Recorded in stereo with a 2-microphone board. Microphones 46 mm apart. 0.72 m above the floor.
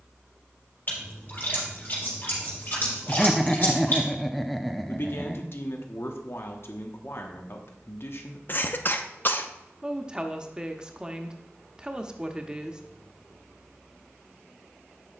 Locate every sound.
0.9 s a splash: 40° left (ahead or behind), 4 m
3.1 s laughter: 5° left (ahead or behind), 0.7 m
4.9 s a man speaking: 55° left (ahead or behind), 1.1 m
8.5 s a cough: 45° left (ahead or behind), 0.7 m
9.8 s a woman speaking: 20° right (ahead or behind), 0.8 m